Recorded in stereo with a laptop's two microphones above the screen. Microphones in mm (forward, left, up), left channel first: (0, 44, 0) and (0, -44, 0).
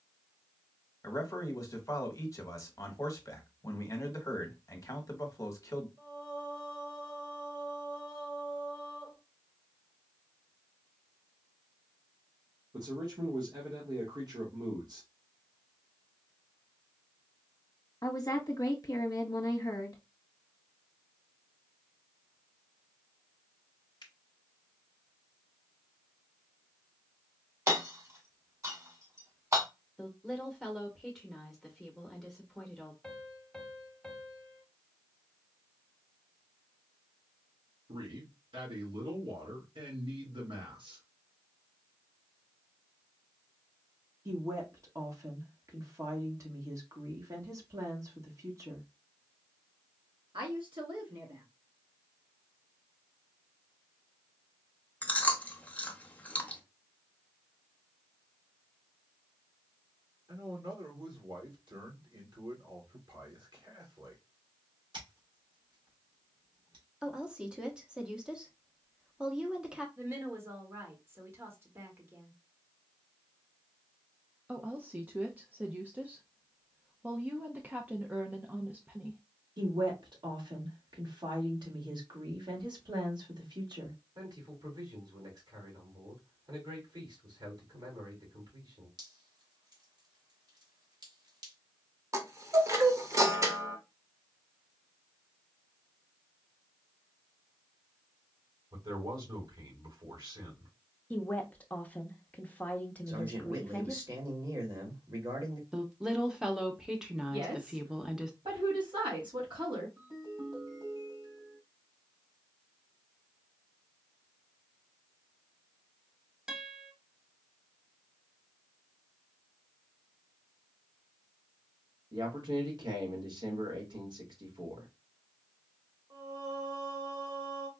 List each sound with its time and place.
1.0 s a man speaking: 40° left (ahead or behind), 1.2 m
6.0 s singing: 75° right (ahead or behind), 3 m
12.7 s a man speaking: 50° right (ahead or behind), 1.3 m
18.0 s a woman speaking: 45° left (ahead or behind), 1.0 m
24.0 s a finger snap: 55° left (ahead or behind), 1.0 m
27.7 s hammering: 35° right (ahead or behind), 1.9 m
30.0 s a woman speaking: 5° left (ahead or behind), 0.8 m
33.0 s a piano: 5° left (ahead or behind), 0.6 m
37.9 s a man speaking: 80° right, 2.5 m
44.2 s a woman speaking: 40° right (ahead or behind), 1.4 m
50.3 s a woman speaking: 80° right, 2.5 m
55.0 s chewing: 15° left (ahead or behind), 0.9 m
60.3 s a man speaking: 55° right (ahead or behind), 2 m
64.9 s scissors: 60° right (ahead or behind), 1.8 m
67.0 s a woman speaking: 10° right (ahead or behind), 1.1 m
70.0 s a woman speaking: 25° right (ahead or behind), 1.4 m
74.5 s a woman speaking: 20° right (ahead or behind), 0.5 m
79.6 s a woman speaking: 60° right (ahead or behind), 2 m
84.2 s a man speaking: 55° right (ahead or behind), 3 m
89.0 s dripping: 50° right (ahead or behind), 1.6 m
92.1 s a chime: 40° right (ahead or behind), 0.6 m
98.7 s a man speaking: 55° right (ahead or behind), 3 m
101.1 s a woman speaking: 20° left (ahead or behind), 0.9 m
103.1 s a man speaking: 40° right (ahead or behind), 1.9 m
105.7 s a woman speaking: 5° right (ahead or behind), 0.6 m
107.3 s a woman speaking: 70° right (ahead or behind), 2.5 m
110.0 s a ringtone: 50° right (ahead or behind), 3 m
116.5 s a guitar: 10° right (ahead or behind), 1.3 m
122.1 s a man speaking: 60° right (ahead or behind), 1.6 m
126.1 s singing: 55° right (ahead or behind), 1.3 m